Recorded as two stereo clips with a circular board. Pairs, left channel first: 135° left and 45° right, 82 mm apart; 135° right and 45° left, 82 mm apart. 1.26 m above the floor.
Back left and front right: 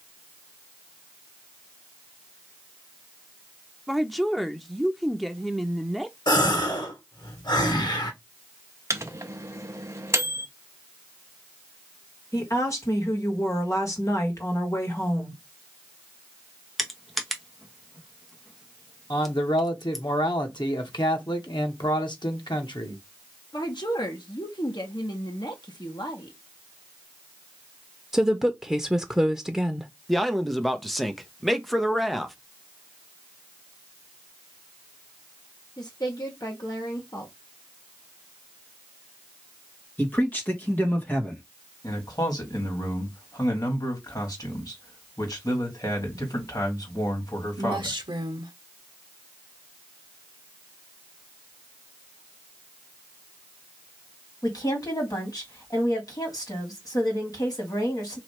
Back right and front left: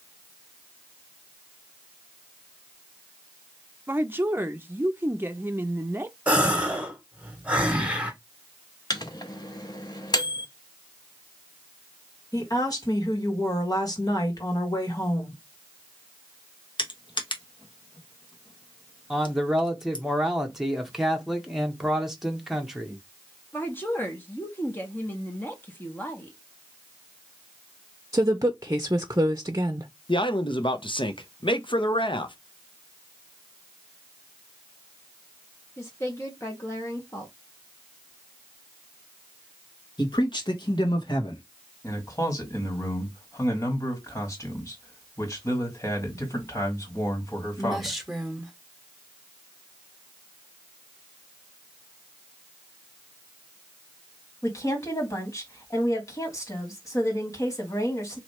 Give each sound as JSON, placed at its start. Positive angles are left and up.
{"t": 3.9, "sound": "a woman speaking", "azimuth_deg": 45, "distance_m": 0.5}
{"t": 6.3, "sound": "a gasp", "azimuth_deg": 120, "distance_m": 1.0}
{"t": 8.9, "sound": "a microwave", "azimuth_deg": -100, "distance_m": 0.8}
{"t": 12.3, "sound": "a woman speaking", "azimuth_deg": -175, "distance_m": 1.9}
{"t": 16.8, "sound": "crushing", "azimuth_deg": -135, "distance_m": 0.9}
{"t": 19.1, "sound": "a man speaking", "azimuth_deg": 130, "distance_m": 1.1}
{"t": 23.5, "sound": "a woman speaking", "azimuth_deg": 160, "distance_m": 1.4}
{"t": 28.1, "sound": "a woman speaking", "azimuth_deg": 40, "distance_m": 0.5}
{"t": 30.1, "sound": "a man speaking", "azimuth_deg": -135, "distance_m": 0.7}
{"t": 35.8, "sound": "a woman speaking", "azimuth_deg": 170, "distance_m": 1.2}
{"t": 40.0, "sound": "a man speaking", "azimuth_deg": -160, "distance_m": 1.3}
{"t": 41.8, "sound": "a man speaking", "azimuth_deg": 175, "distance_m": 2.5}
{"t": 47.6, "sound": "a woman speaking", "azimuth_deg": -45, "distance_m": 0.8}
{"t": 54.4, "sound": "a woman speaking", "azimuth_deg": 175, "distance_m": 2.5}